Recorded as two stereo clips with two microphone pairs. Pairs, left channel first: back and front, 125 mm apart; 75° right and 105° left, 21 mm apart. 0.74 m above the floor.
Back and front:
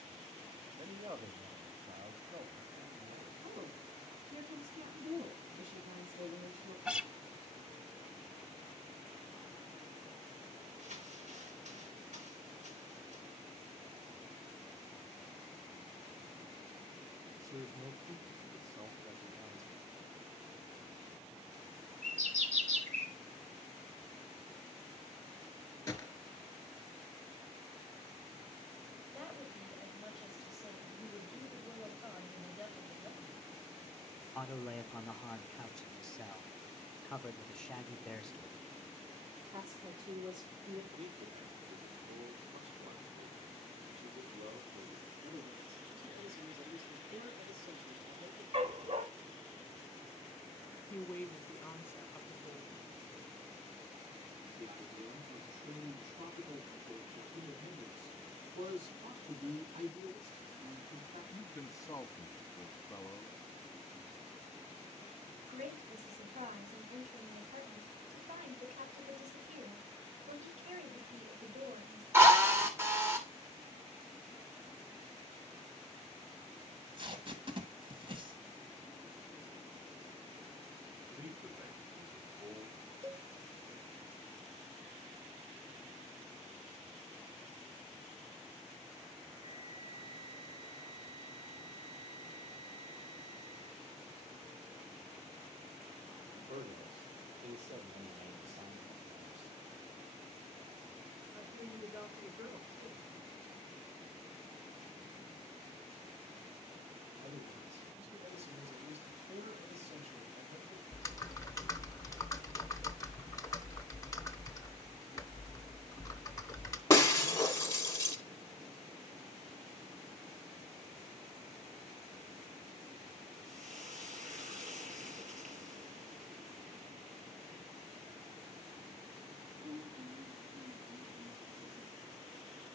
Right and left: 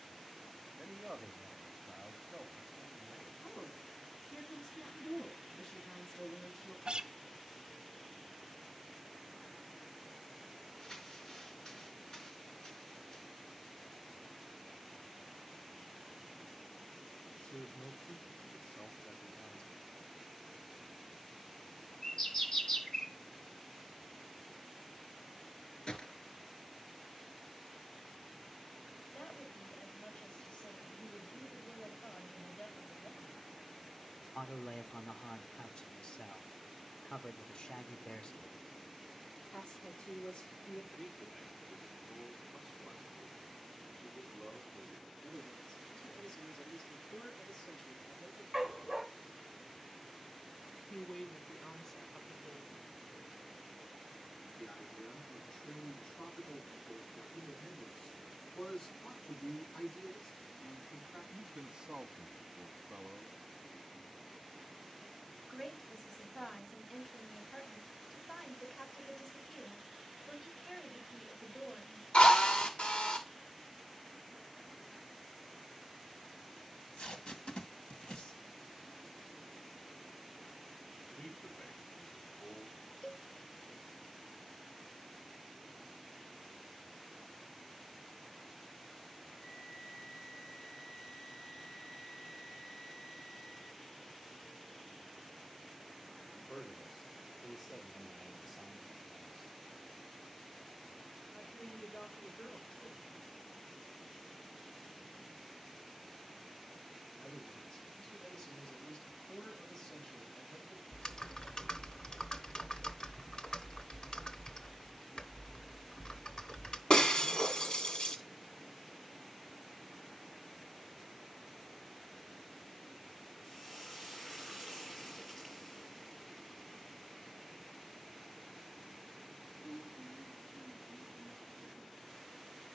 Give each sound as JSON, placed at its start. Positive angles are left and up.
{"t": 0.8, "sound": "a man speaking", "azimuth_deg": 35, "distance_m": 1.3}
{"t": 3.4, "sound": "a woman speaking", "azimuth_deg": -35, "distance_m": 8.5}
{"t": 6.8, "sound": "a guitar", "azimuth_deg": 75, "distance_m": 0.8}
{"t": 10.8, "sound": "crumpling", "azimuth_deg": -20, "distance_m": 5.0}
{"t": 17.3, "sound": "a man speaking", "azimuth_deg": -65, "distance_m": 1.4}
{"t": 22.0, "sound": "a bird", "azimuth_deg": -20, "distance_m": 2.5}
{"t": 25.9, "sound": "a gunshot", "azimuth_deg": -115, "distance_m": 2.5}
{"t": 29.1, "sound": "a woman speaking", "azimuth_deg": -90, "distance_m": 4.0}
{"t": 34.4, "sound": "a man speaking", "azimuth_deg": -100, "distance_m": 1.1}
{"t": 39.5, "sound": "a woman speaking", "azimuth_deg": -50, "distance_m": 2.0}
{"t": 40.9, "sound": "a man speaking", "azimuth_deg": -10, "distance_m": 2.0}
{"t": 45.1, "sound": "a man speaking", "azimuth_deg": -40, "distance_m": 7.0}
{"t": 48.5, "sound": "a dog barking", "azimuth_deg": 30, "distance_m": 1.3}
{"t": 50.9, "sound": "a woman speaking", "azimuth_deg": -125, "distance_m": 0.9}
{"t": 54.6, "sound": "a man speaking", "azimuth_deg": -25, "distance_m": 7.5}
{"t": 61.3, "sound": "a man speaking", "azimuth_deg": 125, "distance_m": 0.9}
{"t": 65.5, "sound": "a woman speaking", "azimuth_deg": -5, "distance_m": 3.5}
{"t": 72.1, "sound": "a drill", "azimuth_deg": -70, "distance_m": 2.5}
{"t": 76.7, "sound": "tape being pulled", "azimuth_deg": -50, "distance_m": 2.0}
{"t": 81.1, "sound": "a man speaking", "azimuth_deg": -65, "distance_m": 4.0}
{"t": 83.0, "sound": "a cowbell", "azimuth_deg": -35, "distance_m": 2.5}
{"t": 89.4, "sound": "a flute", "azimuth_deg": -15, "distance_m": 8.5}
{"t": 96.3, "sound": "a man speaking", "azimuth_deg": -15, "distance_m": 2.0}
{"t": 101.3, "sound": "a woman speaking", "azimuth_deg": -65, "distance_m": 3.0}
{"t": 107.1, "sound": "a man speaking", "azimuth_deg": -35, "distance_m": 4.5}
{"t": 110.9, "sound": "typing on a keyboard", "azimuth_deg": -120, "distance_m": 1.0}
{"t": 116.9, "sound": "breaking glass", "azimuth_deg": -115, "distance_m": 1.7}
{"t": 123.4, "sound": "frying", "azimuth_deg": -5, "distance_m": 5.5}
{"t": 129.6, "sound": "a woman speaking", "azimuth_deg": -30, "distance_m": 1.8}